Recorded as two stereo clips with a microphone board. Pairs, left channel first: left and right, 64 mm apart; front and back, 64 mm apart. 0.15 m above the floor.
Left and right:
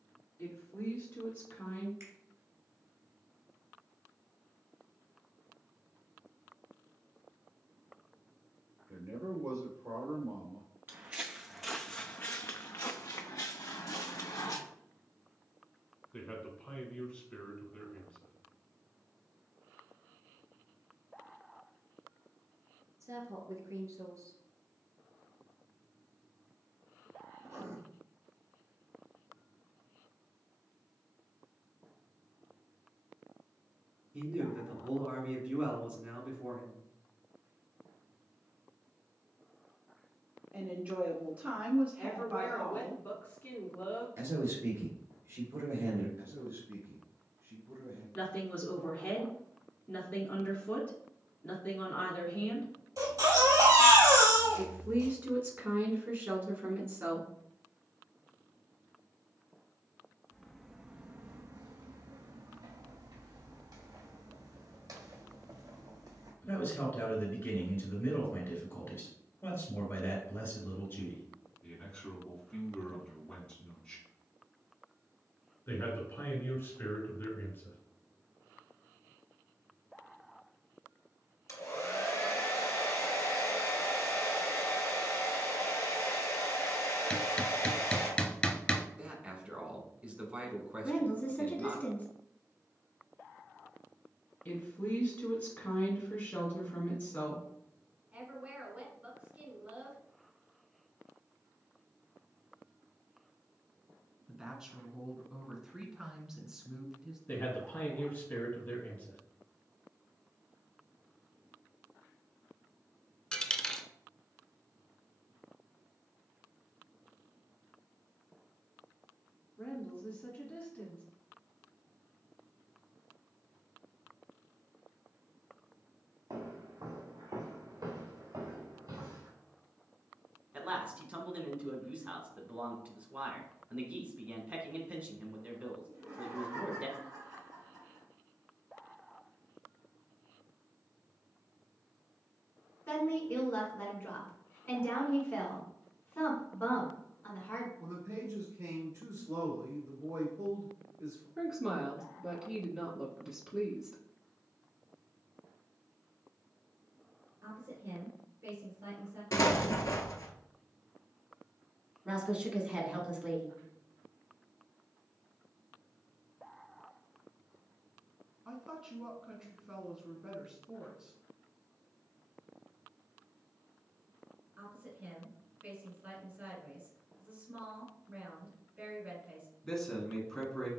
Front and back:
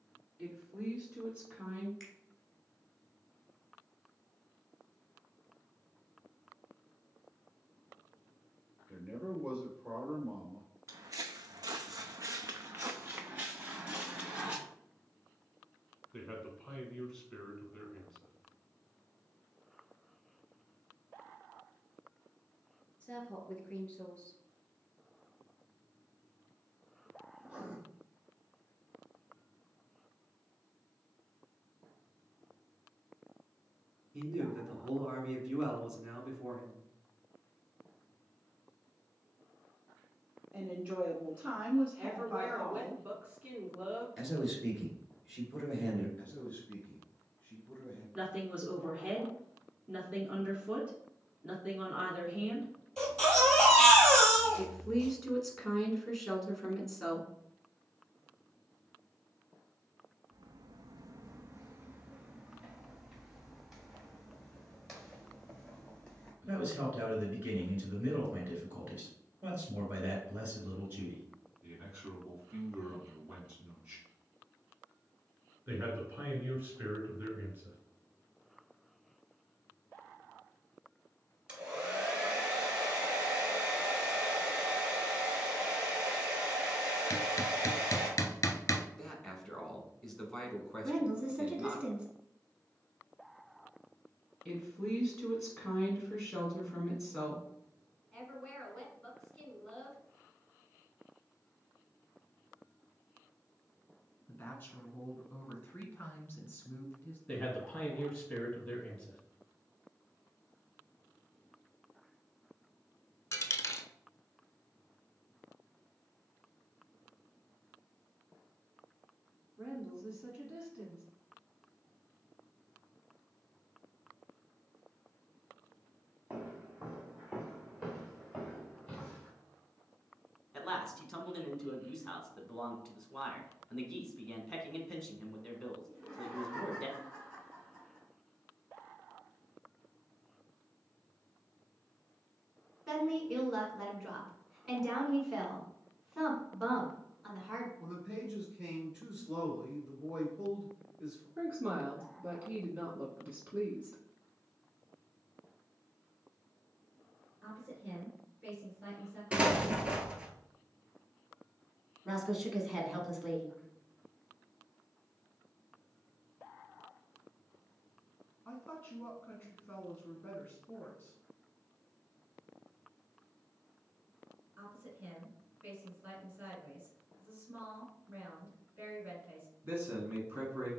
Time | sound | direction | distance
0.4 | a woman speaking | 110° left | 1.9 m
2.0 | a finger snap | 90° right | 1.7 m
8.9 | a man speaking | 100° right | 2 m
10.9 | footsteps | 145° right | 0.7 m
16.1 | a man speaking | 65° left | 1.1 m
23.0 | a woman speaking | 70° right | 2.5 m
27.4 | writing | 115° right | 1.1 m
34.1 | a man speaking | 115° right | 1.5 m
40.5 | a woman speaking | 125° right | 1.2 m
42.0 | a woman speaking | 135° left | 1.5 m
44.2 | a man speaking | 95° right | 2 m
46.2 | a man speaking | 60° right | 1.8 m
48.1 | a woman speaking | 135° left | 1.5 m
53.0 | a baby crying | 80° right | 2 m
54.6 | a woman speaking | 85° right | 1.2 m
60.3 | footsteps | 175° left | 0.7 m
66.4 | a man speaking | 125° left | 2 m
71.6 | a man speaking | 130° left | 1.4 m
75.7 | a man speaking | 130° left | 2.5 m
81.5 | a hair dryer | 110° left | 1.9 m
87.1 | hammering | 20° left | 0.6 m
89.0 | a man speaking | 70° right | 1.0 m
90.8 | a woman speaking | 125° left | 1.2 m
94.5 | a woman speaking | 90° left | 1.5 m
98.1 | a woman speaking | 75° right | 1.7 m
104.3 | a woman speaking | 20° right | 1.3 m
107.3 | a man speaking | 75° left | 1.7 m
113.3 | a dropped coin | 20° left | 0.5 m
119.6 | a woman speaking | 125° left | 1.5 m
126.3 | footsteps | 110° right | 2 m
130.5 | a man speaking | 70° right | 1.1 m
135.9 | laughter | 75° right | 2.5 m
142.9 | a woman speaking | 100° left | 1.4 m
147.8 | a man speaking | 100° right | 2.5 m
151.4 | a woman speaking | 155° right | 1.1 m
157.4 | a woman speaking | 95° right | 2.5 m
159.3 | an explosion | 110° left | 0.7 m
162.1 | a woman speaking | 100° right | 1.1 m
168.4 | a woman speaking | 25° right | 1.4 m
174.6 | a woman speaking | 135° right | 1.8 m
179.6 | a man speaking | 170° left | 1.9 m